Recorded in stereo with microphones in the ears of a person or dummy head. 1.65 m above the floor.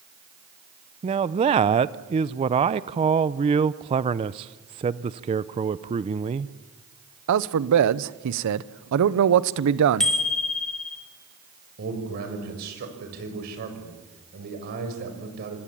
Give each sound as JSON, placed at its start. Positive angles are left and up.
{"t": 1.0, "sound": "a man speaking", "side_deg": -25, "distance_m": 0.6}
{"t": 7.3, "sound": "a man speaking", "side_deg": -75, "distance_m": 0.9}
{"t": 10.0, "sound": "a bicycle bell", "side_deg": 5, "distance_m": 3.0}
{"t": 11.8, "sound": "a man speaking", "side_deg": -50, "distance_m": 6.0}